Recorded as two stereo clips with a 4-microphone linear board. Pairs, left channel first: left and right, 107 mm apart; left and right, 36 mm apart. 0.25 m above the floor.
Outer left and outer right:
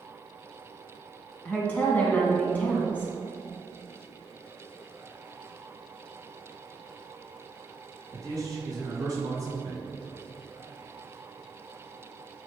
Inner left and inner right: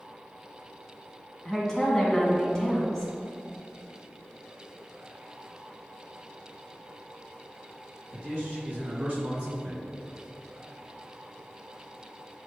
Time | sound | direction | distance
1.4 | a woman speaking | 15° left (ahead or behind) | 1.9 m
8.1 | a man speaking | 35° right (ahead or behind) | 2.5 m